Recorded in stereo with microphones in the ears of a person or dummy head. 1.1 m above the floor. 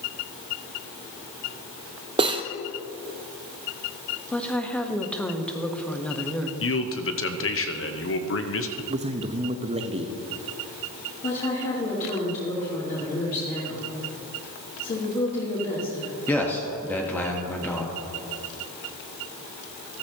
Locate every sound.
2.2 s cutlery clinking: 25° right (ahead or behind), 0.5 m
4.3 s a woman speaking: 5° left (ahead or behind), 1.1 m
6.6 s a man speaking: 65° left (ahead or behind), 0.9 m
8.8 s a man speaking: 30° right (ahead or behind), 0.9 m
11.2 s a woman speaking: 40° left (ahead or behind), 3.5 m
16.3 s a man speaking: 10° left (ahead or behind), 1.2 m